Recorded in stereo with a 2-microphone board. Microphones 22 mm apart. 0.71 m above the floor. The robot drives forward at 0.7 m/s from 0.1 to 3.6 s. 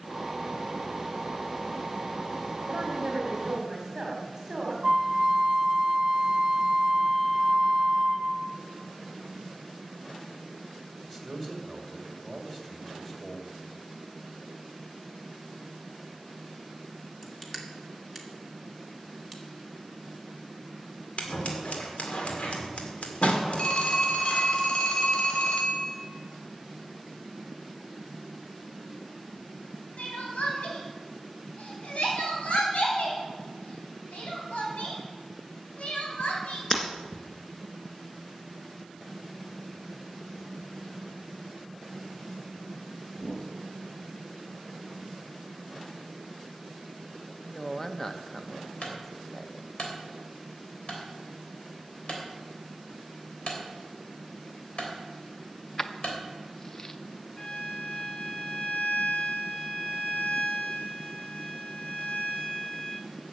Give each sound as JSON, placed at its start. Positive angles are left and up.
{"t": 2.7, "sound": "a woman speaking", "side_deg": -20, "distance_m": 1.7}
{"t": 4.8, "sound": "a flute", "side_deg": -20, "distance_m": 1.8}
{"t": 11.1, "sound": "a man speaking", "side_deg": 10, "distance_m": 2.5}
{"t": 17.2, "sound": "crushing", "side_deg": 5, "distance_m": 1.9}
{"t": 21.2, "sound": "scissors", "side_deg": 70, "distance_m": 2.0}
{"t": 23.6, "sound": "a phone ringing", "side_deg": 50, "distance_m": 3.0}
{"t": 30.0, "sound": "crying", "side_deg": 75, "distance_m": 3.0}
{"t": 36.7, "sound": "breaking glass", "side_deg": 20, "distance_m": 1.8}
{"t": 43.2, "sound": "a whoosh", "side_deg": 35, "distance_m": 4.5}
{"t": 47.5, "sound": "a woman speaking", "side_deg": 15, "distance_m": 0.9}
{"t": 48.8, "sound": "a clunk", "side_deg": 55, "distance_m": 3.0}
{"t": 55.8, "sound": "keys jangling", "side_deg": 20, "distance_m": 0.6}
{"t": 57.4, "sound": "a violin", "side_deg": 45, "distance_m": 0.9}